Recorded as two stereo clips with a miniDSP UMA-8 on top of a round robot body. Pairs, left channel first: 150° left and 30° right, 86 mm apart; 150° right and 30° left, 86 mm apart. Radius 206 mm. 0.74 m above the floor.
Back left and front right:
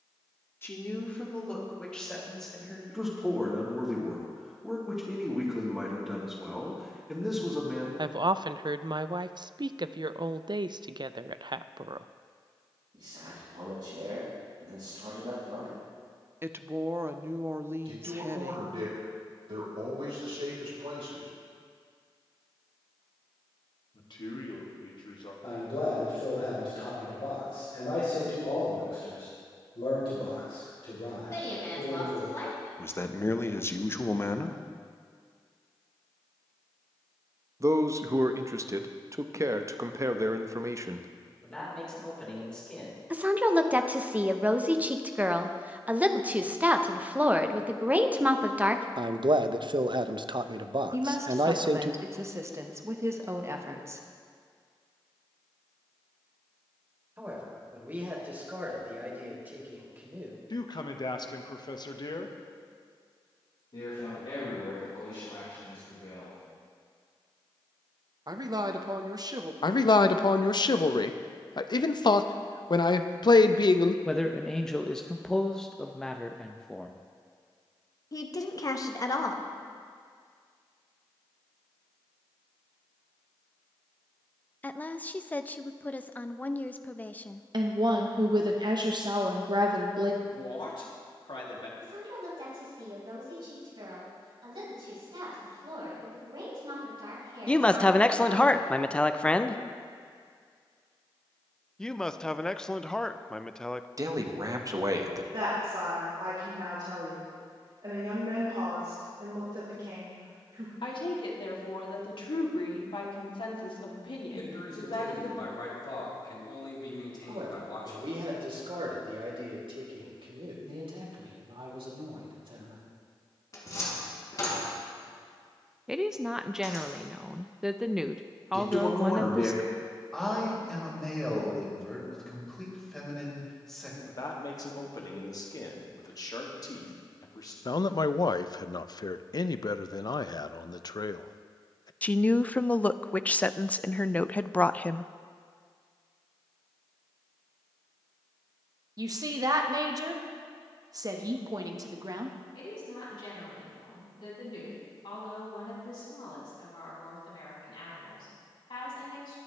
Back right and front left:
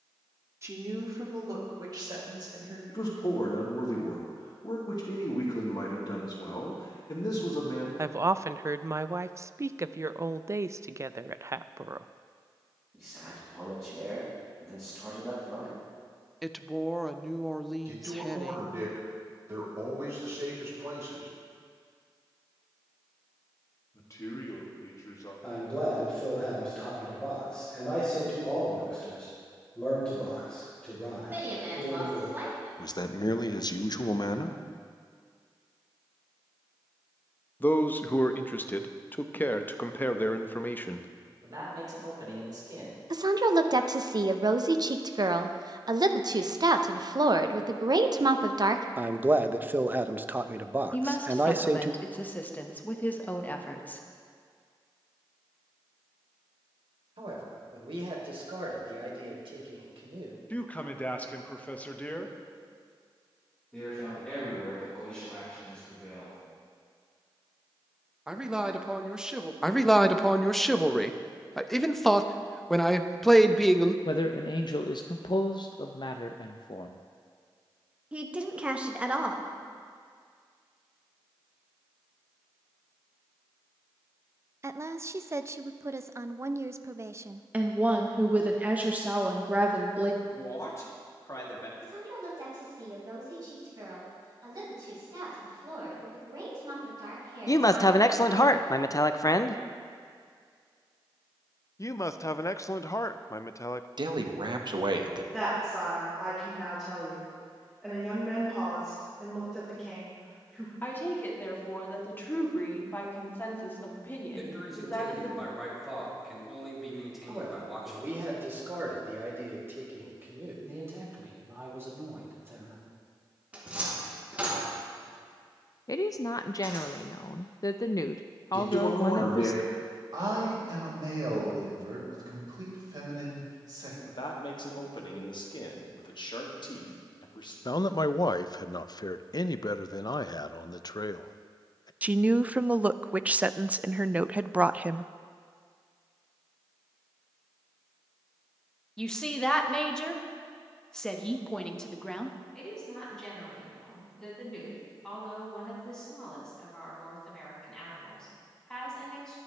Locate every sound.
0.6 s a woman speaking: 90° left, 2 m; by 2.8 s 65° left, 4.5 m
2.9 s a man speaking: 120° right, 2.5 m
8.0 s a woman speaking: 20° right, 0.6 m
12.9 s a man speaking: 40° right, 5.5 m
16.4 s a woman speaking: 60° right, 0.9 m
17.9 s a man speaking: 25° right, 4 m
23.9 s a man speaking: 165° left, 2 m
25.4 s a man speaking: 130° left, 3.5 m
31.3 s a woman speaking: 95° left, 5.5 m
32.8 s a man speaking: 155° right, 1.0 m
37.6 s a man speaking: 80° right, 0.9 m
41.4 s a man speaking: 70° left, 4 m
43.1 s a woman speaking: 40° left, 1.1 m
49.0 s a man speaking: 35° right, 0.8 m
50.9 s a woman speaking: 80° right, 1.5 m
57.2 s a man speaking: 40° left, 3 m
60.5 s a man speaking: 140° left, 1.4 m
63.7 s a man speaking: 135° left, 4 m
68.3 s a man speaking: 50° right, 1.3 m
69.6 s a man speaking: 125° left, 0.8 m
74.0 s a man speaking: 125° right, 0.7 m
78.1 s a woman speaking: 105° left, 1.4 m
84.6 s a woman speaking: 80° left, 0.8 m
87.5 s a woman speaking: 40° right, 1.3 m
90.2 s a man speaking: 160° left, 2.5 m
91.8 s a woman speaking: 10° right, 5 m
97.5 s a man speaking: 140° right, 0.8 m
101.8 s a man speaking: 130° right, 0.7 m
104.0 s a man speaking: 10° left, 1.4 m
105.3 s a woman speaking: 55° right, 3.5 m
110.8 s a woman speaking: 145° left, 2.5 m
114.3 s a man speaking: 120° left, 5 m
117.3 s a man speaking: 35° right, 3.5 m
120.7 s a man speaking: 30° right, 4.5 m
123.5 s a cupboard door: 100° left, 3 m
125.9 s a woman speaking: 110° right, 0.5 m
128.5 s a man speaking: 145° right, 1.7 m
130.1 s a man speaking: 65° left, 4.5 m
134.1 s a man speaking: 170° right, 2 m
137.7 s a man speaking: straight behind, 0.6 m
142.0 s a woman speaking: 90° left, 0.6 m
149.0 s a woman speaking: 70° right, 1.5 m
152.5 s a woman speaking: 130° left, 6.5 m